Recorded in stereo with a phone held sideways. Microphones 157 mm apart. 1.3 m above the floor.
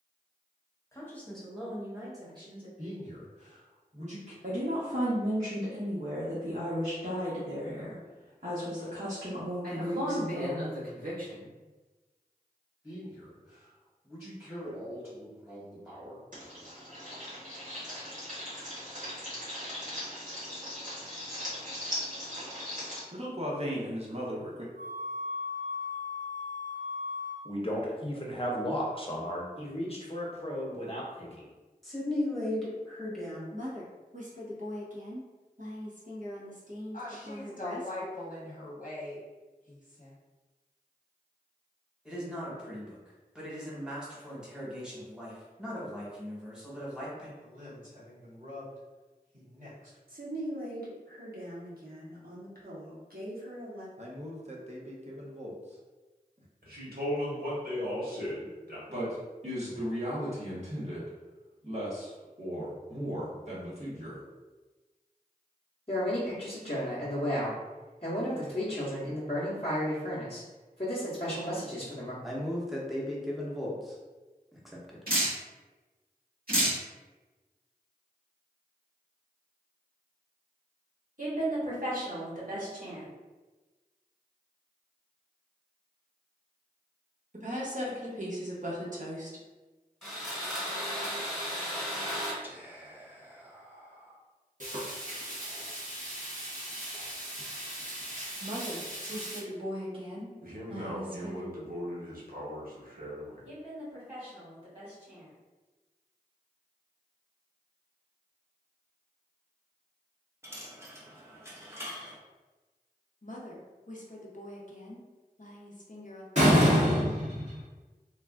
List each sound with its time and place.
0.9 s a woman speaking: 20° left (ahead or behind), 0.9 m; by 2.7 s 35° right (ahead or behind), 1.2 m
2.8 s a man speaking: 50° right (ahead or behind), 1.5 m
4.4 s a woman speaking: 60° right (ahead or behind), 0.7 m
9.6 s a man speaking: 65° right (ahead or behind), 1.2 m
12.8 s a man speaking: 15° right (ahead or behind), 1.3 m
16.3 s frying: 60° right (ahead or behind), 1.6 m
23.1 s a man speaking: 40° right (ahead or behind), 0.6 m
24.8 s a flute: 50° right (ahead or behind), 0.8 m
27.4 s a man speaking: 35° left (ahead or behind), 0.6 m
29.6 s a man speaking: 40° left (ahead or behind), 0.8 m
31.8 s a woman speaking: centre (ahead or behind), 1.1 m
33.5 s a woman speaking: 55° right (ahead or behind), 0.8 m
36.9 s a woman speaking: 60° left (ahead or behind), 0.7 m
42.0 s a man speaking: 5° right (ahead or behind), 1.0 m
47.4 s a man speaking: 55° right (ahead or behind), 1.9 m
50.1 s a woman speaking: 75° right (ahead or behind), 1.0 m
54.0 s a man speaking: 45° right (ahead or behind), 0.6 m
56.6 s a man speaking: 80° right, 1.2 m
58.9 s a man speaking: 45° right (ahead or behind), 1.2 m
65.9 s a man speaking: 40° left (ahead or behind), 0.8 m
72.2 s a man speaking: centre (ahead or behind), 0.6 m
75.1 s dripping: 70° right (ahead or behind), 1.6 m
81.2 s a woman speaking: 60° right (ahead or behind), 1.1 m
87.3 s a woman speaking: 55° right (ahead or behind), 0.7 m
90.0 s sawing: centre (ahead or behind), 1.4 m
92.4 s whispering: 15° right (ahead or behind), 0.6 m
94.6 s frying: 60° right (ahead or behind), 0.9 m
98.4 s a woman speaking: 35° right (ahead or behind), 0.8 m
100.4 s a man speaking: 65° right (ahead or behind), 0.8 m
103.5 s a woman speaking: 45° right (ahead or behind), 1.7 m
110.4 s a dropped coin: 15° right (ahead or behind), 0.5 m
113.2 s a woman speaking: 55° left (ahead or behind), 0.6 m
116.3 s a door slam: 50° right (ahead or behind), 1.6 m